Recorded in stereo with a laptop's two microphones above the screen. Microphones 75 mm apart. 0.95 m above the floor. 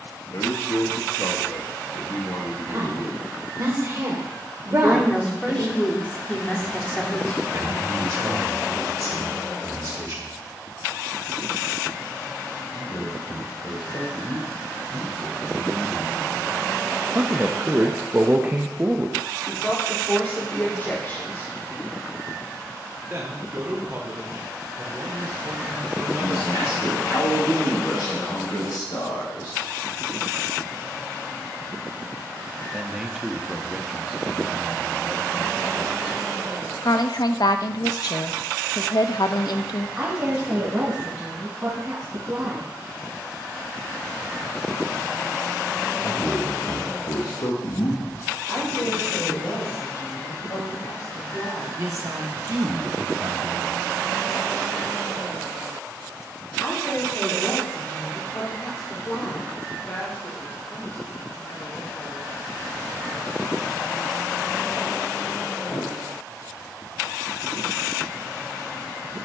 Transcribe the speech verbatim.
There is still some progress, but we know we can do it. That's ahead. During those first weeks, he must have suffered. We will try to find out some compensation. How to have courage for walking forward. You felt the force of the objections. Then the root problem is massive power of the universe to conquer the stars. Then they too for objections. Carling sank back into his chair, his head huddling into... I dare say it was the dream, or perhaps the fly. Or still the moon. I dare say it was the dream, or perhaps the fly. Yes, I do. I dare say it was the dream, or perhaps the fly. Fast as its clemency, I know it falls.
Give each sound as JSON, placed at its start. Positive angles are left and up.
{"t": 0.3, "sound": "a man speaking", "side_deg": 60, "distance_m": 1.2}
{"t": 2.7, "sound": "a woman speaking", "side_deg": -40, "distance_m": 3.0}
{"t": 4.8, "sound": "a woman speaking", "side_deg": 10, "distance_m": 2.0}
{"t": 7.5, "sound": "a man speaking", "side_deg": -60, "distance_m": 2.0}
{"t": 12.7, "sound": "a man speaking", "side_deg": 75, "distance_m": 3.0}
{"t": 17.1, "sound": "a man speaking", "side_deg": -25, "distance_m": 0.7}
{"t": 19.4, "sound": "a woman speaking", "side_deg": 25, "distance_m": 3.0}
{"t": 23.1, "sound": "a man speaking", "side_deg": -40, "distance_m": 2.5}
{"t": 26.2, "sound": "a man speaking", "side_deg": 60, "distance_m": 4.0}
{"t": 32.7, "sound": "a man speaking", "side_deg": -10, "distance_m": 1.1}
{"t": 36.8, "sound": "a woman speaking", "side_deg": 60, "distance_m": 0.5}
{"t": 40.0, "sound": "a woman speaking", "side_deg": -20, "distance_m": 1.3}
{"t": 46.0, "sound": "a man speaking", "side_deg": 60, "distance_m": 1.6}
{"t": 48.5, "sound": "a woman speaking", "side_deg": 45, "distance_m": 5.0}
{"t": 51.8, "sound": "a man speaking", "side_deg": -45, "distance_m": 1.0}
{"t": 56.6, "sound": "a woman speaking", "side_deg": 30, "distance_m": 2.5}
{"t": 59.8, "sound": "a woman speaking", "side_deg": 25, "distance_m": 4.0}
{"t": 65.6, "sound": "a whoosh", "side_deg": 70, "distance_m": 4.0}